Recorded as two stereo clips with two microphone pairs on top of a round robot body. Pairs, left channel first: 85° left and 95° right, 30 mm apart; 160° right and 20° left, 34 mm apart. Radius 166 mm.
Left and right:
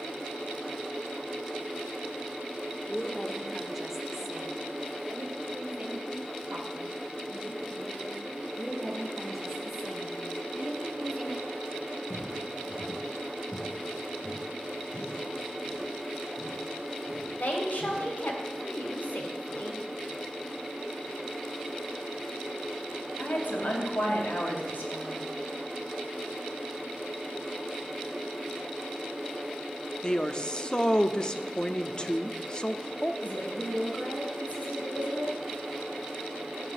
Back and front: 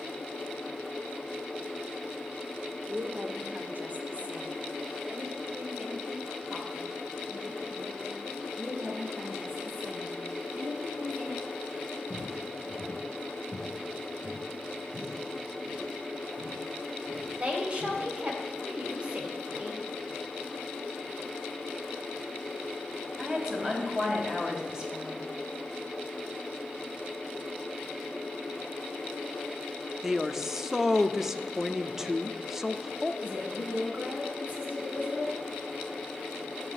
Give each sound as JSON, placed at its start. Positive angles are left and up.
{"t": 2.9, "sound": "a woman speaking", "azimuth_deg": 25, "distance_m": 1.7}
{"t": 8.6, "sound": "a woman speaking", "azimuth_deg": 0, "distance_m": 6.0}
{"t": 12.1, "sound": "footsteps", "azimuth_deg": 50, "distance_m": 2.5}
{"t": 17.4, "sound": "a woman speaking", "azimuth_deg": 65, "distance_m": 3.0}
{"t": 23.2, "sound": "a woman speaking", "azimuth_deg": 85, "distance_m": 3.5}
{"t": 30.0, "sound": "a woman speaking", "azimuth_deg": 85, "distance_m": 1.1}
{"t": 33.2, "sound": "a woman speaking", "azimuth_deg": 55, "distance_m": 5.5}